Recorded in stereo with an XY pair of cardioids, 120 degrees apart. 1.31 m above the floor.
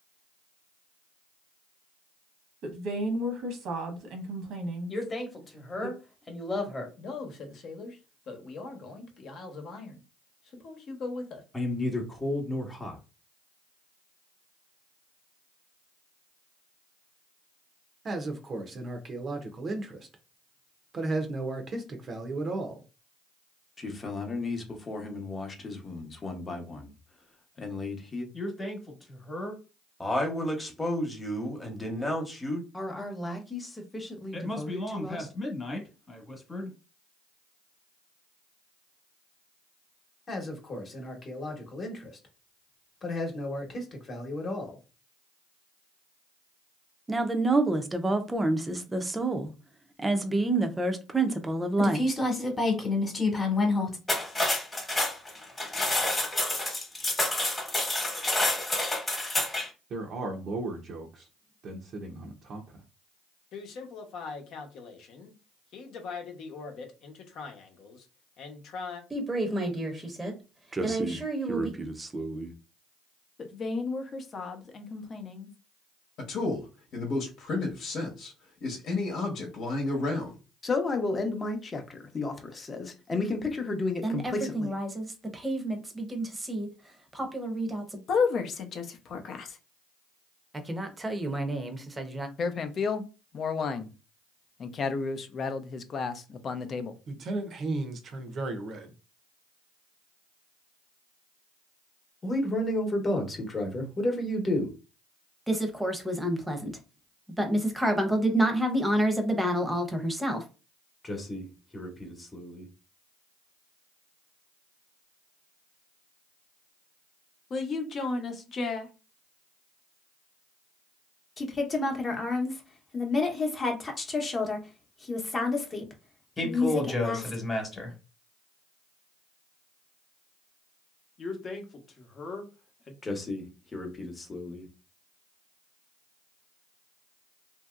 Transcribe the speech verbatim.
But vain were her sobs and complainings. You're thankful to her, and you love her. No, said the sailors, but we are going to the Isles of Iron. Suppose you go with us. I am neither cold nor hot. Has, of course, an archaeological interest, but has no artistic value at all. She fell on her knees before him and washed his wounds one by one, and laid he... You're thankful to her? I will expose you and denounce you. Are our lackeys sufficiently devoted to us? It must be long past midnight, I whispered. Has, of course, an archaeological interest, but has no artistic value at all. Now the noblest of all forms is the soul, as being the first principle of life. A few slices of bacon in a stew pan when hot. There are lower jokes than sitting on a top hat. To simplify calculation, he divided the orbit into triangles and try... Be brave, my dear, she said. Jessie, and I'm sure you will repeated be... slowly. But vain were her sobs and complainings. A tool, in the most primitive sense, is any object lying around. So I will end my chapter, the authoress says, and we can picture her doing it then complacently. Then everything rises, the pavements begin to seethe. Popular readouts of Clover, said Joseph Poorgrass. I cannot tell you my name, since I do not... Herr Pamphile, more wine. And Caderousse rattled his glass upon the table. Lieutenant Haynes turned very red. Avoid running over dogs, Hoopdriver, whatever you do. This, of course, was unpleasant. But Missus Carbuncle did not have the honors of the battle all to herself. Jessie, he repeated slowly. Will you join us, Jack? She picked him up in her arms, and the minute his head touched her shoulder, he was sound asleep. Keep cool, Joe, said his master. You're thankful to her? And Jessie, he repeated slowly.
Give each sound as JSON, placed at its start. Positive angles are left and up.
{"t": 2.6, "sound": "a woman speaking", "azimuth_deg": -70, "distance_m": 1.0}
{"t": 4.9, "sound": "a man speaking", "azimuth_deg": 25, "distance_m": 1.2}
{"t": 7.0, "sound": "a man speaking", "azimuth_deg": 55, "distance_m": 1.0}
{"t": 11.5, "sound": "a man speaking", "azimuth_deg": 15, "distance_m": 1.2}
{"t": 18.1, "sound": "a man speaking", "azimuth_deg": -35, "distance_m": 0.6}
{"t": 23.8, "sound": "a man speaking", "azimuth_deg": 30, "distance_m": 0.8}
{"t": 28.3, "sound": "a man speaking", "azimuth_deg": 25, "distance_m": 1.2}
{"t": 30.0, "sound": "a man speaking", "azimuth_deg": 15, "distance_m": 1.0}
{"t": 32.7, "sound": "a woman speaking", "azimuth_deg": 10, "distance_m": 0.9}
{"t": 34.3, "sound": "a man speaking", "azimuth_deg": 25, "distance_m": 1.4}
{"t": 40.3, "sound": "a man speaking", "azimuth_deg": 40, "distance_m": 1.1}
{"t": 47.1, "sound": "a woman speaking", "azimuth_deg": -15, "distance_m": 0.6}
{"t": 51.8, "sound": "a woman speaking", "azimuth_deg": 25, "distance_m": 1.4}
{"t": 54.1, "sound": "cutlery clinking", "azimuth_deg": 20, "distance_m": 1.2}
{"t": 59.9, "sound": "a man speaking", "azimuth_deg": -50, "distance_m": 0.6}
{"t": 63.5, "sound": "a man speaking", "azimuth_deg": 65, "distance_m": 0.9}
{"t": 69.1, "sound": "a woman speaking", "azimuth_deg": -10, "distance_m": 0.8}
{"t": 70.7, "sound": "a man speaking", "azimuth_deg": -20, "distance_m": 0.6}
{"t": 73.4, "sound": "a woman speaking", "azimuth_deg": 40, "distance_m": 0.7}
{"t": 76.2, "sound": "a man speaking", "azimuth_deg": 65, "distance_m": 1.1}
{"t": 80.6, "sound": "a man speaking", "azimuth_deg": 25, "distance_m": 0.7}
{"t": 84.0, "sound": "a woman speaking", "azimuth_deg": -15, "distance_m": 0.8}
{"t": 88.1, "sound": "a woman speaking", "azimuth_deg": 55, "distance_m": 0.7}
{"t": 90.5, "sound": "a man speaking", "azimuth_deg": -15, "distance_m": 0.7}
{"t": 92.4, "sound": "a man speaking", "azimuth_deg": 40, "distance_m": 0.5}
{"t": 97.1, "sound": "a man speaking", "azimuth_deg": -50, "distance_m": 0.7}
{"t": 102.2, "sound": "a man speaking", "azimuth_deg": 25, "distance_m": 1.0}
{"t": 105.5, "sound": "a woman speaking", "azimuth_deg": -10, "distance_m": 0.8}
{"t": 111.0, "sound": "a man speaking", "azimuth_deg": 20, "distance_m": 1.3}
{"t": 117.5, "sound": "a woman speaking", "azimuth_deg": 45, "distance_m": 0.9}
{"t": 121.4, "sound": "a woman speaking", "azimuth_deg": 30, "distance_m": 0.9}
{"t": 126.4, "sound": "a man speaking", "azimuth_deg": 25, "distance_m": 1.3}
{"t": 131.2, "sound": "a man speaking", "azimuth_deg": 40, "distance_m": 0.9}
{"t": 133.0, "sound": "a man speaking", "azimuth_deg": 20, "distance_m": 0.9}